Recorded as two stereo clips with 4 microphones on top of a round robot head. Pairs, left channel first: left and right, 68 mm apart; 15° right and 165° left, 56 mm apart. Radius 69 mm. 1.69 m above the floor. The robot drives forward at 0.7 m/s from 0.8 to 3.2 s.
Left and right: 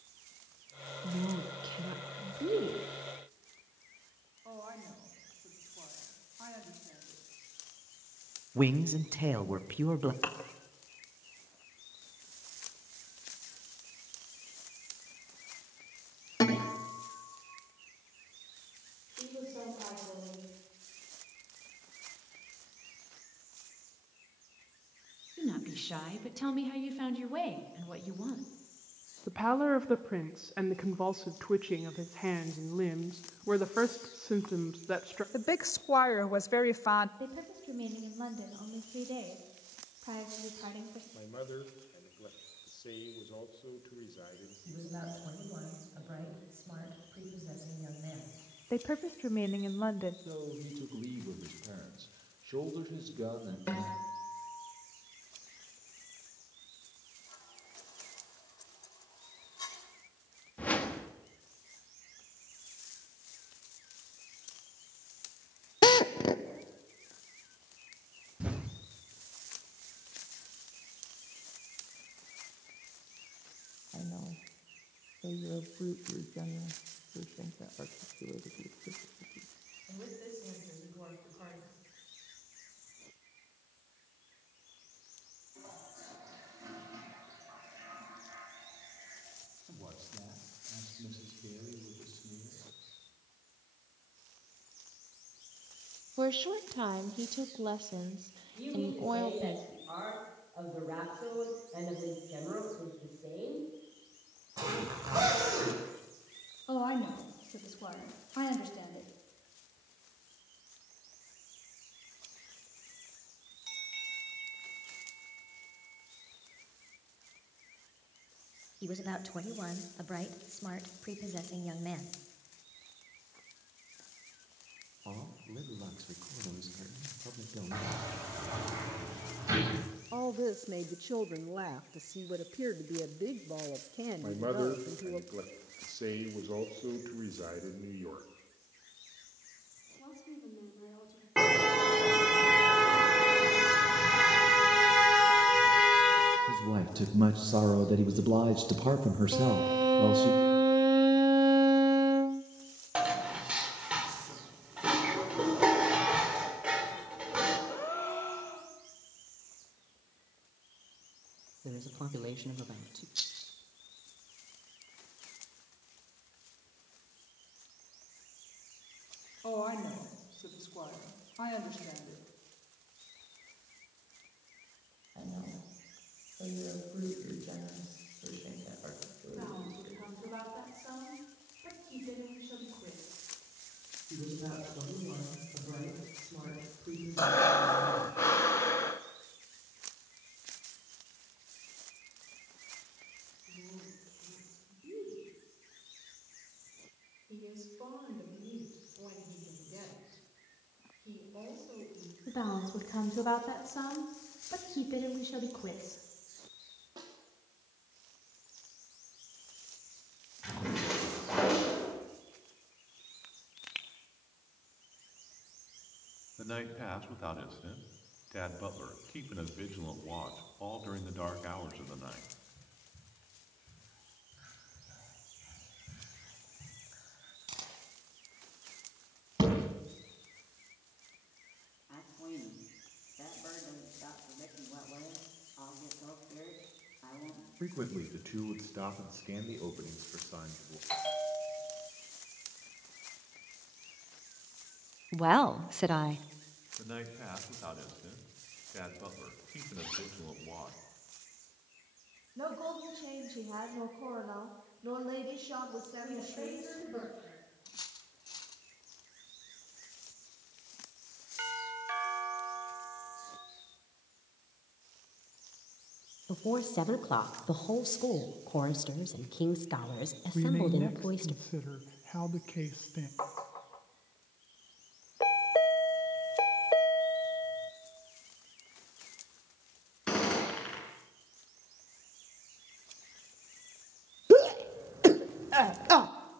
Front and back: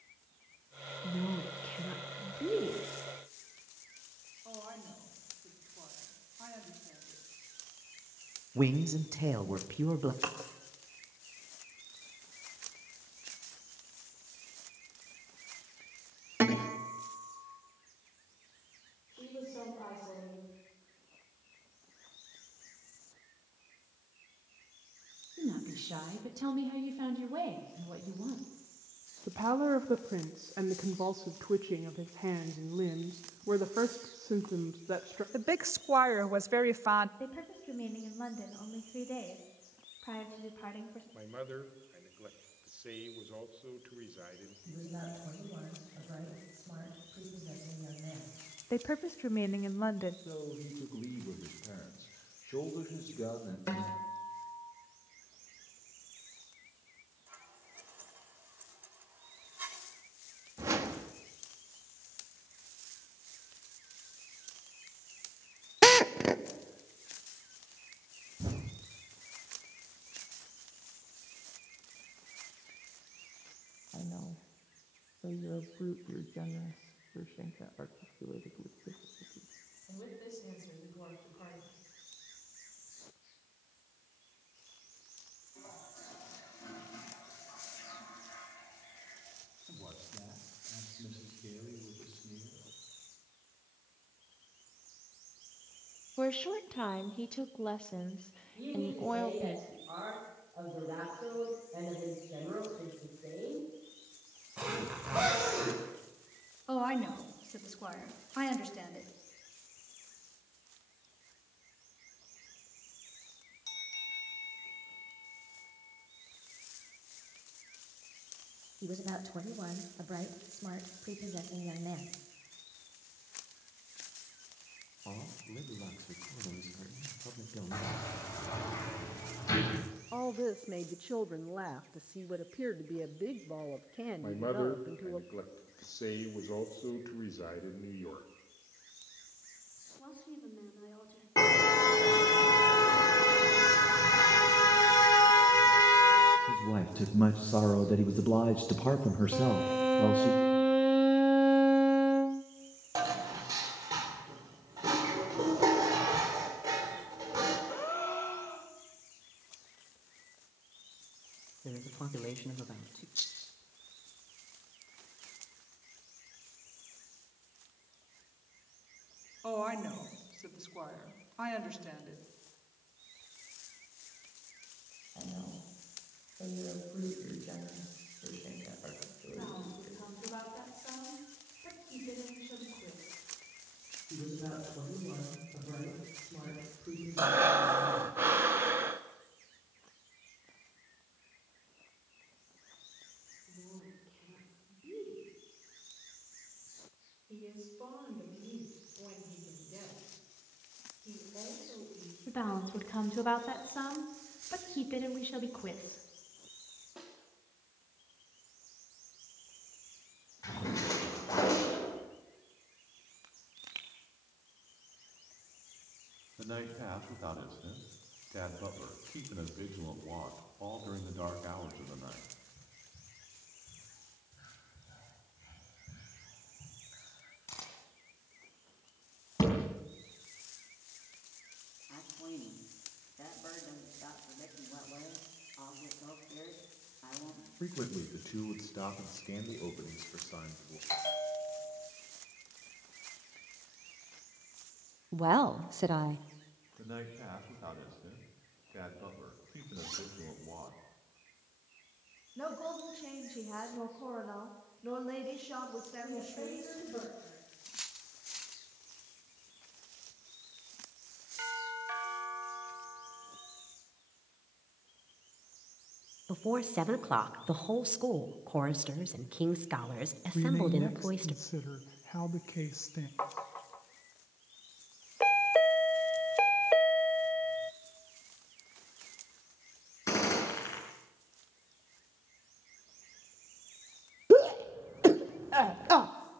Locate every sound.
1.0 s a woman speaking: 70° right, 1.7 m; by 2.8 s 110° right, 1.7 m
4.5 s a woman speaking: 135° right, 4.5 m
8.6 s a man speaking: 150° right, 1.3 m
10.2 s dishes clattering: 145° left, 1.2 m
16.4 s a guitar: 120° left, 5.5 m
19.1 s a woman speaking: 50° right, 6.5 m
25.4 s a woman speaking: straight behind, 3 m
29.3 s a woman speaking: 170° right, 0.7 m
35.3 s a woman speaking: 130° left, 0.6 m
37.2 s a woman speaking: 80° right, 2.5 m
41.1 s a man speaking: 95° left, 2 m
44.6 s a woman speaking: 145° right, 8.5 m
48.7 s a woman speaking: 25° left, 0.6 m
50.2 s a man speaking: 55° right, 2.5 m
53.7 s a guitar: 20° left, 5.5 m
57.3 s scissors: 110° left, 6 m
60.6 s a whoosh: 150° left, 1.3 m
65.8 s a drill: 80° left, 0.7 m
68.4 s an explosion: 160° right, 0.7 m
73.9 s a woman speaking: 25° left, 1.0 m
79.9 s a woman speaking: 25° right, 7 m
85.5 s a toilet flushing: 45° right, 5.5 m
89.7 s a man speaking: 115° right, 3.5 m
96.2 s a woman speaking: 90° right, 0.9 m
98.5 s a man speaking: 140° right, 7 m
104.6 s a zipper: 120° right, 9 m
106.7 s a woman speaking: 70° left, 4 m
113.7 s a bell: 5° right, 5.5 m
118.8 s a woman speaking: straight behind, 2.0 m
125.0 s a man speaking: 55° right, 2 m
127.7 s a sliding door: 40° right, 9 m
130.1 s a woman speaking: 115° right, 0.5 m
134.2 s a man speaking: 45° right, 1.8 m
140.0 s a woman speaking: 45° left, 5 m
141.4 s a car horn: 5° right, 3 m
146.5 s a man speaking: 85° right, 1.4 m
149.3 s a violin: 115° right, 0.6 m
152.9 s dishes clattering: 165° right, 4 m
157.7 s a gasp: 30° left, 2.5 m
161.6 s a man speaking: 80° right, 1.5 m
163.2 s a rattle: 10° right, 1.3 m
169.4 s a woman speaking: 90° left, 4 m
175.2 s a woman speaking: 75° right, 7 m
179.3 s a woman speaking: 40° right, 8.5 m
184.1 s a woman speaking: 100° right, 6 m
187.2 s breathing: 130° left, 0.8 m
193.5 s a woman speaking: 105° right, 5.5 m
197.3 s a woman speaking: 130° right, 8 m
202.3 s a woman speaking: 45° left, 3.5 m
207.0 s a snare drum: 110° right, 4 m
210.4 s a splash: 5° right, 6.5 m
213.2 s a pop: 175° right, 1.8 m
216.4 s a man speaking: 170° left, 2.5 m
222.4 s whispering: 15° right, 6.5 m
227.5 s a camera shutter: 70° right, 3 m
229.4 s a thud: 50° right, 3.5 m
231.9 s a man speaking: 20° left, 3.5 m
237.6 s a man speaking: 35° right, 2 m
240.9 s a bell: 15° left, 0.7 m
245.1 s a woman speaking: 170° right, 0.6 m
246.8 s a man speaking: 165° right, 3 m
249.8 s a zipper: 160° left, 2 m
252.4 s a woman speaking: 105° right, 3 m
256.0 s a woman speaking: 10° right, 7 m
257.6 s cutlery clinking: 85° left, 0.9 m
261.4 s a doorbell: 145° right, 4.5 m
266.3 s a woman speaking: 100° left, 1.5 m
270.3 s a man speaking: 15° left, 1.2 m
273.2 s tapping: 40° left, 1.2 m
275.2 s a chime: 55° left, 0.6 m
280.1 s a gunshot: 10° left, 5 m
284.3 s a shout: 135° right, 0.6 m